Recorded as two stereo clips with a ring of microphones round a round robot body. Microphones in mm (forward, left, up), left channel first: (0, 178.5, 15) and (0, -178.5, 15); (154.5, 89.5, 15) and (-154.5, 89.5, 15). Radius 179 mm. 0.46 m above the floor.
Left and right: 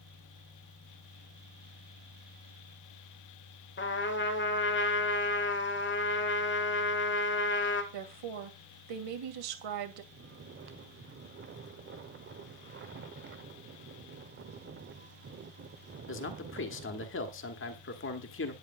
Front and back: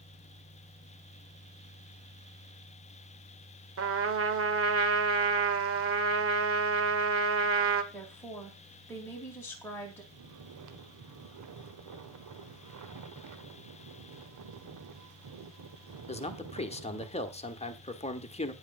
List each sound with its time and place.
3.8 s a trumpet: 145° left, 1.7 m
7.9 s a woman speaking: 85° right, 2.5 m
10.1 s snoring: 150° right, 0.9 m
16.1 s a man speaking: 60° left, 1.3 m